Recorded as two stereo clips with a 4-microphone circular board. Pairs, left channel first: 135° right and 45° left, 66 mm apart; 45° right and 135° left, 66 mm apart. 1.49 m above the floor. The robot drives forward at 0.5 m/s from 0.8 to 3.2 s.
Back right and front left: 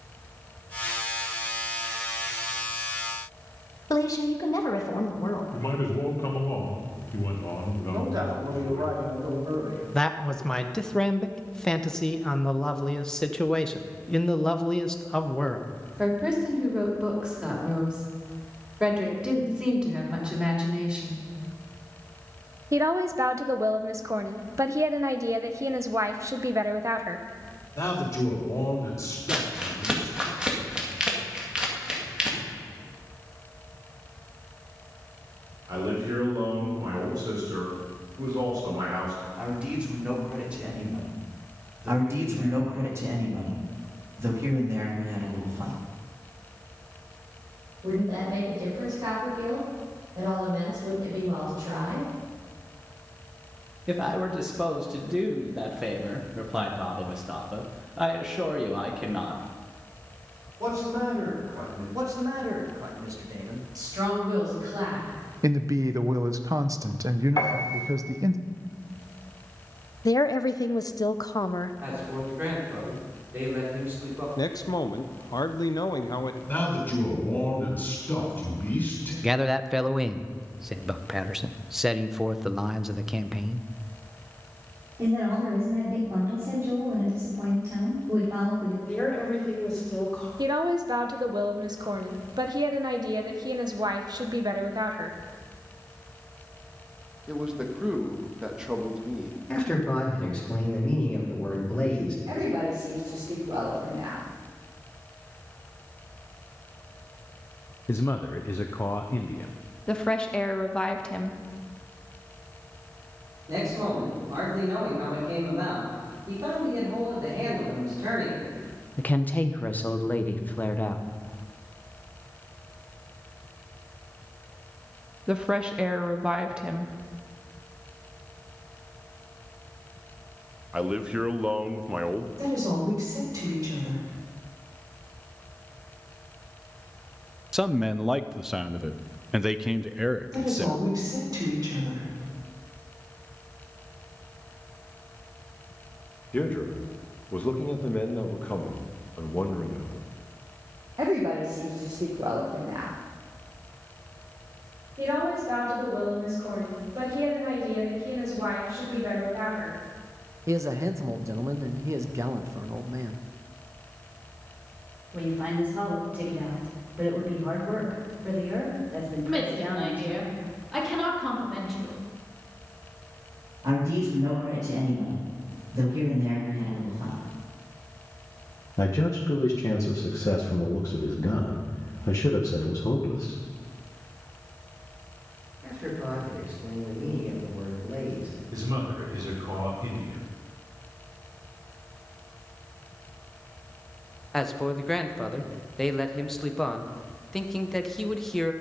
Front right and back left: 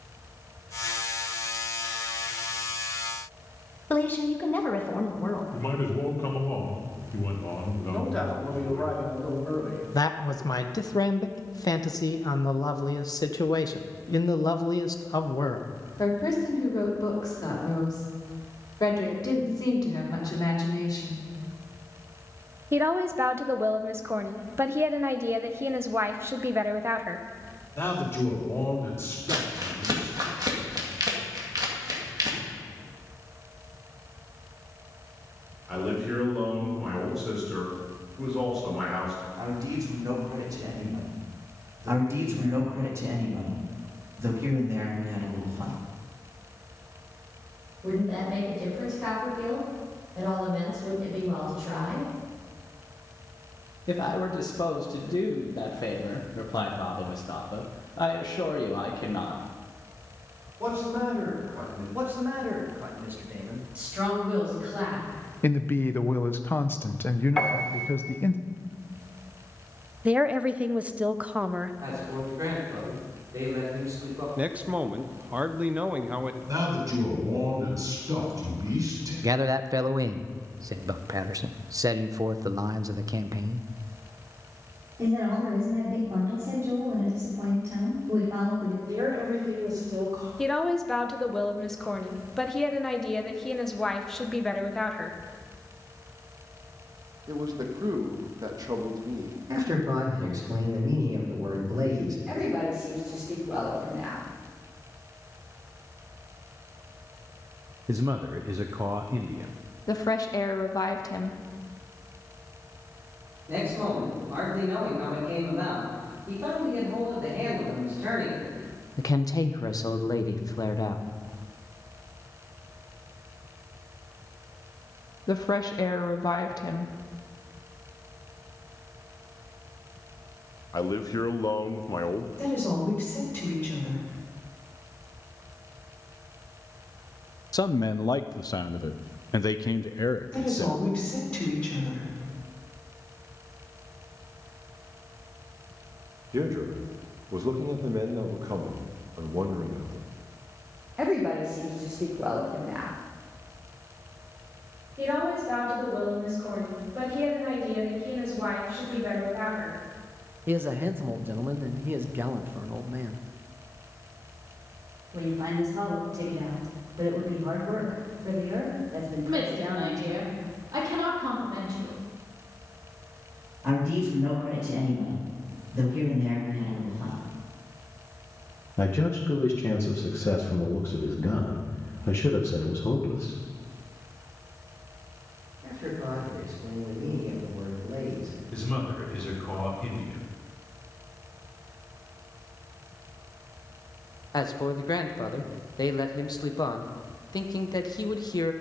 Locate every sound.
3.9 s a woman speaking: 105° right, 1.6 m
5.5 s a man speaking: 90° right, 2 m
7.9 s a man speaking: 35° left, 3 m
9.9 s a man speaking: 55° right, 0.8 m
16.0 s a woman speaking: 30° right, 3 m
22.7 s a woman speaking: 85° left, 0.8 m
27.8 s a man speaking: 100° right, 3.5 m
29.3 s crumpling: 120° left, 2.0 m
35.7 s a man speaking: 50° left, 6 m
39.4 s a man speaking: 120° left, 3 m
41.9 s a man speaking: 90° left, 2.5 m
47.8 s a woman speaking: 55° left, 6 m
53.9 s a man speaking: 35° right, 1.1 m
60.6 s a man speaking: 80° left, 6.5 m
62.0 s a man speaking: 80° left, 2.5 m
63.8 s a woman speaking: 65° left, 6.5 m
65.4 s a man speaking: 10° left, 0.7 m
67.4 s a piano: 125° right, 2 m
70.0 s a woman speaking: 155° right, 0.5 m
71.8 s a man speaking: 105° left, 4.5 m
74.4 s a man speaking: 155° right, 0.7 m
76.5 s a man speaking: 160° left, 4.5 m
79.2 s a man speaking: 130° left, 0.6 m
85.0 s a woman speaking: 90° left, 3.5 m
88.9 s a woman speaking: 140° left, 4.5 m
90.4 s a woman speaking: 40° left, 1.1 m
97.3 s a man speaking: 125° left, 1.5 m
99.5 s a man speaking: 150° left, 3.5 m
102.3 s a woman speaking: 55° left, 5.5 m
107.9 s a man speaking: 170° left, 0.6 m
109.9 s a woman speaking: 60° right, 1.1 m
113.5 s a man speaking: 80° left, 5.5 m
119.0 s a woman speaking: 70° right, 0.9 m
125.3 s a woman speaking: 30° right, 0.6 m
130.7 s a man speaking: 30° right, 0.8 m
132.4 s a woman speaking: 20° left, 6 m
137.5 s a man speaking: 35° right, 0.5 m
140.3 s a woman speaking: 30° left, 5.5 m
146.3 s a man speaking: 160° left, 1.3 m
151.0 s a woman speaking: 60° left, 1.5 m
155.0 s a woman speaking: 70° left, 6 m
160.5 s a man speaking: 80° left, 0.9 m
165.1 s a woman speaking: 115° left, 5 m
169.2 s a woman speaking: 135° left, 3.5 m
173.6 s a man speaking: 60° left, 6 m
178.8 s a man speaking: 95° right, 1.1 m
185.6 s a man speaking: 115° left, 5 m
188.5 s a man speaking: 30° left, 4 m
194.3 s a man speaking: 50° right, 0.9 m